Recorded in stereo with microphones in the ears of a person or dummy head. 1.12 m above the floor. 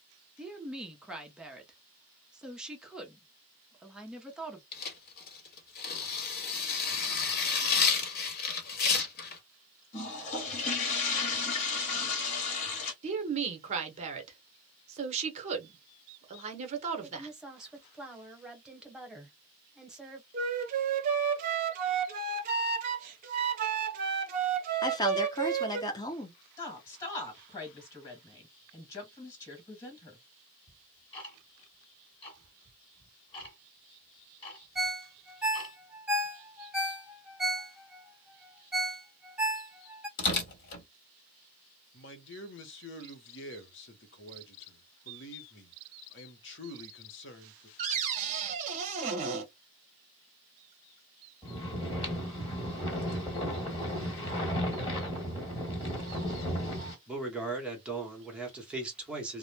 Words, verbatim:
"Dear me," cried Barrett. "So she could. Well, I never thought of..." "Dear me," cried Barrett. "So she could. Well, I never thought of that." Thicken the sauce with flour rubbed into butter and serve. I found their cards when I got home. "Stop, stop," cried Mister Redmayne, and jumped from his chair to prevent her. "My dear Monsieur Louvière," said the coadjutor, "believe me, I am truly concerned for..." Beauregard, at dawn, would have to face twice his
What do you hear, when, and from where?
0.4 s a woman speaking: centre (ahead or behind), 0.6 m
4.7 s tearing paper: 50° left (ahead or behind), 1.1 m
9.9 s a toilet flushing: 40° left (ahead or behind), 1.2 m
13.0 s a woman speaking: 35° right (ahead or behind), 0.9 m
17.0 s a woman speaking: 5° left (ahead or behind), 0.8 m
20.3 s a flute: 35° right (ahead or behind), 0.6 m
24.8 s a woman speaking: 25° left (ahead or behind), 0.6 m
26.6 s a woman speaking: 20° left (ahead or behind), 1.5 m
30.7 s ticking: 25° left (ahead or behind), 1.6 m
34.8 s a ringtone: 5° right (ahead or behind), 0.8 m
40.2 s tearing paper: 45° left (ahead or behind), 1.2 m
41.9 s a man speaking: 60° left (ahead or behind), 0.8 m
47.8 s a cupboard door: 40° right (ahead or behind), 0.9 m
51.4 s snoring: 25° left (ahead or behind), 1.5 m
57.1 s a man speaking: centre (ahead or behind), 0.9 m